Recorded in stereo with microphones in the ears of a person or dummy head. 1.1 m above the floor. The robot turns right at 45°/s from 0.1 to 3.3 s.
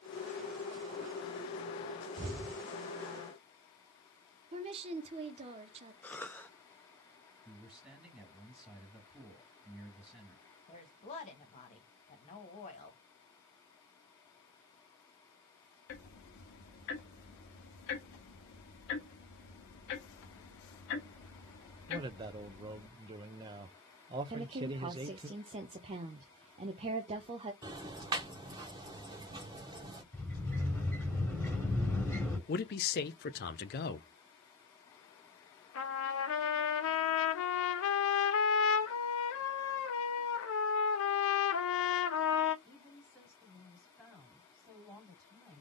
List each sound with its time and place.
2.2 s an explosion: 60° right (ahead or behind), 1.7 m; by 2.6 s 45° right (ahead or behind), 1.7 m
4.5 s a woman speaking: 40° right (ahead or behind), 1.2 m
6.0 s a cough: 10° left (ahead or behind), 0.8 m
7.5 s a man speaking: 10° right (ahead or behind), 2 m
10.7 s a woman speaking: 35° left (ahead or behind), 1.7 m
15.9 s ticking: 65° left (ahead or behind), 1.1 m
21.9 s a man speaking: 30° right (ahead or behind), 0.5 m
24.3 s a woman speaking: 35° right (ahead or behind), 0.7 m
27.6 s ticking: 25° right (ahead or behind), 1.7 m
30.1 s a sliding door: 15° left (ahead or behind), 2.5 m
32.5 s a man speaking: 45° left (ahead or behind), 0.6 m
35.8 s a trumpet: 80° left, 0.8 m
42.6 s a woman speaking: 10° left (ahead or behind), 2 m